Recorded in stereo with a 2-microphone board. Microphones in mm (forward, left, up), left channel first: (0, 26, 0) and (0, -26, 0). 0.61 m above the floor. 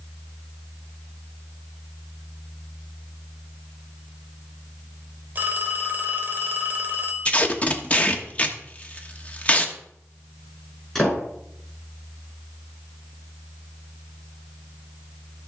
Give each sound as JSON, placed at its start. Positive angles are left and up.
{"t": 5.3, "sound": "a phone ringing", "side_deg": -35, "distance_m": 1.5}
{"t": 7.2, "sound": "tape being pulled", "side_deg": 25, "distance_m": 1.3}
{"t": 10.9, "sound": "a door slam", "side_deg": 10, "distance_m": 5.5}